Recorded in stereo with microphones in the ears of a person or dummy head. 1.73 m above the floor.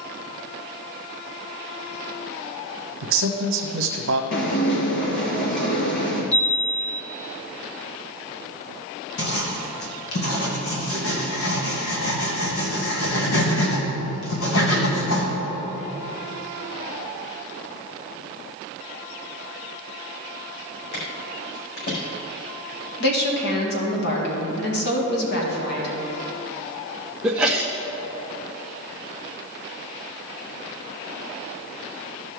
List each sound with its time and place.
3.0 s a man speaking: 70° right (ahead or behind), 0.8 m
4.3 s dishes clattering: 55° left (ahead or behind), 1.5 m
6.3 s a chime: 5° left (ahead or behind), 2 m
9.2 s writing: 70° left (ahead or behind), 1.8 m
20.9 s footsteps: 50° left (ahead or behind), 3.5 m; by 22.0 s 55° left (ahead or behind), 4.5 m
23.0 s a woman speaking: 60° left (ahead or behind), 1.9 m
27.2 s a sneeze: 5° right (ahead or behind), 0.6 m